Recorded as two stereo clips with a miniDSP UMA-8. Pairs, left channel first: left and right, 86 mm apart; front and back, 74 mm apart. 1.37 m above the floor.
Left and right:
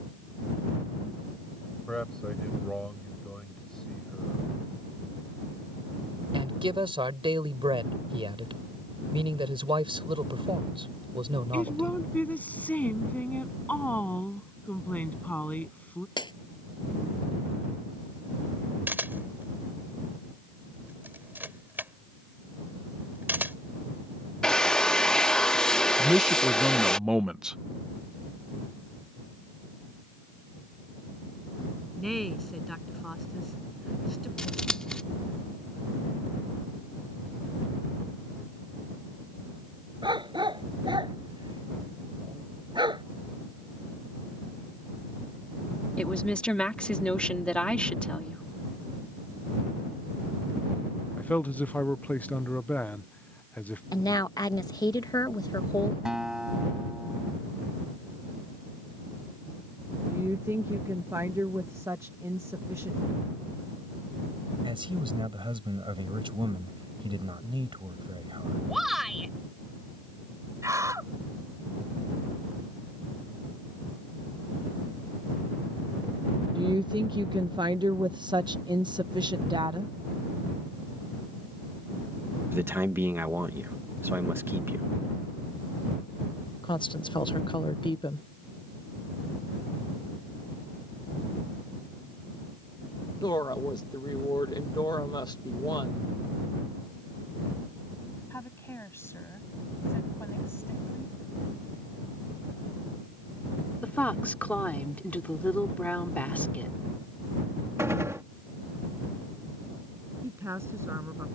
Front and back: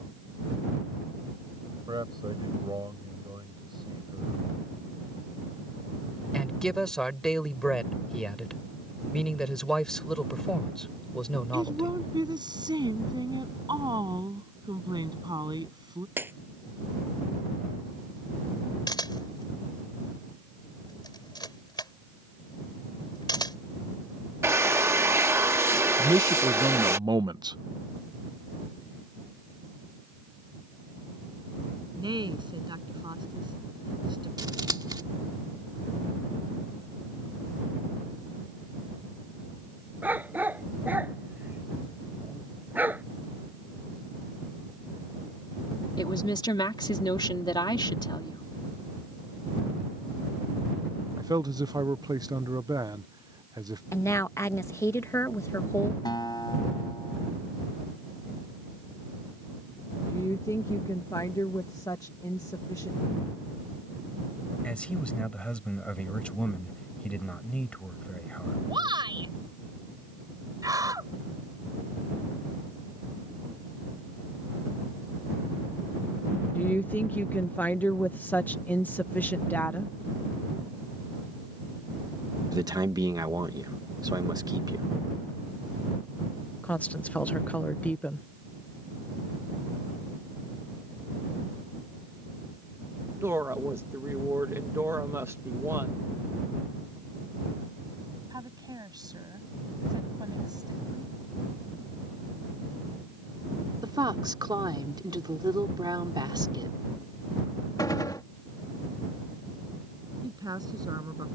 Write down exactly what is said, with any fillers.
Perhaps I did wrong in going to see her. And give us our daily bread, he added, meaning that his wife's little performance was no novelty. It won't be the same thing at all, complained Polly. Mystic was done in a moment. Nay, said Doctor Faustus. It was Mister Max's notion that I should tell you. I felt as if I were placed under a ban, as if... And now Agnes hated her with her whole... Do you think you can find her with such insufficient... As he was now the husband of a rich woman, he did not need to work very hard. Why? Do you think you can find her with such insufficient data? For the time being, I want you, so I must keep you. Constance felt her color deepen. Dora was the reward, and Dora must be won. Have a care, sir, said Quinnick stiffly. The fox climbed into the little brown basket. He passed his arm about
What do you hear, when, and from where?
1.9 s a man speaking: 170° left
6.3 s a woman speaking: 85° right
11.5 s a woman speaking: 160° left
16.2 s breaking glass: 115° left
18.9 s a camera shutter: 25° right
24.4 s a drill: 165° left
26.0 s a man speaking: 175° right
31.9 s a woman speaking: 175° left
34.4 s scissors: 170° left
40.0 s a dog barking: 115° right
46.0 s a woman speaking: 10° left
51.2 s a man speaking: 160° left
53.9 s a woman speaking: 50° left
56.0 s a guitar: 10° right
60.1 s a woman speaking: 35° right
64.6 s a man speaking: 75° right
68.7 s a shout: 175° right
70.6 s a scream: 145° right
76.5 s a woman speaking: 65° right
82.5 s a man speaking: 150° right
86.6 s a woman speaking: 70° left
93.2 s a woman speaking: 125° left
98.3 s a woman speaking: 150° left
103.8 s a woman speaking: 160° left
107.8 s a gunshot: 35° right
110.2 s a woman speaking: 150° right